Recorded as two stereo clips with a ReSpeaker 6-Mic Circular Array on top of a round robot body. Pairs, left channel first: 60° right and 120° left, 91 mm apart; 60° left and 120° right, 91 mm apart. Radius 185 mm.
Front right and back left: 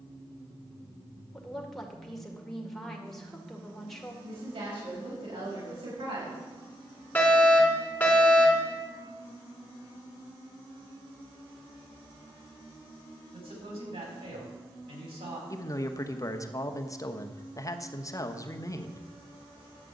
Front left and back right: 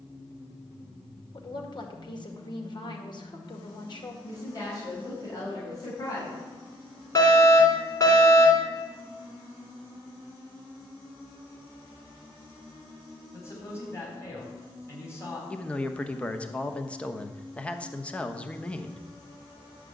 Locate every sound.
1.3 s a woman speaking: 30° left, 2 m
4.2 s a woman speaking: 105° left, 5 m
7.2 s a fire alarm: 15° left, 3.5 m
13.3 s a man speaking: 120° left, 4.5 m
15.5 s a man speaking: 15° right, 1.1 m